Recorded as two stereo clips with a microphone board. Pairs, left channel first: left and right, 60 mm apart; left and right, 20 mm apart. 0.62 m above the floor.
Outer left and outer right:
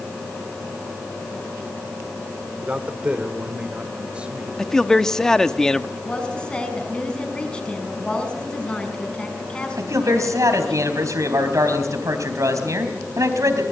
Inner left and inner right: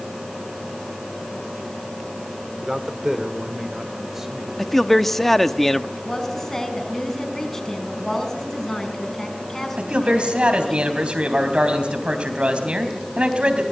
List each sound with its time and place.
2.6 s a man speaking: 25° right (ahead or behind), 1.7 m; by 4.6 s 15° right (ahead or behind), 3 m
4.6 s a man speaking: 10° left (ahead or behind), 0.7 m
6.0 s a woman speaking: 20° left (ahead or behind), 5.5 m
9.8 s a man speaking: 60° right (ahead or behind), 3.5 m